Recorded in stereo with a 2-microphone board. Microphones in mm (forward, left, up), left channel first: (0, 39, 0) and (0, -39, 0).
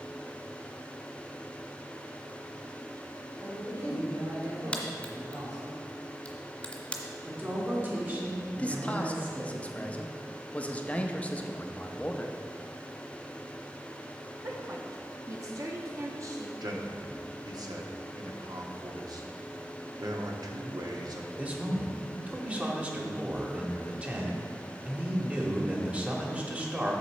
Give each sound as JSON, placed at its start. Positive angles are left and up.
{"t": 3.4, "sound": "a man speaking", "side_deg": -60, "distance_m": 3.0}
{"t": 4.7, "sound": "a crack", "side_deg": 15, "distance_m": 1.0}
{"t": 7.2, "sound": "a woman speaking", "side_deg": -30, "distance_m": 2.0}
{"t": 8.6, "sound": "a man speaking", "side_deg": 20, "distance_m": 0.6}
{"t": 14.4, "sound": "a woman speaking", "side_deg": -45, "distance_m": 0.8}
{"t": 16.6, "sound": "a man speaking", "side_deg": -60, "distance_m": 1.0}
{"t": 21.4, "sound": "a man speaking", "side_deg": -20, "distance_m": 1.3}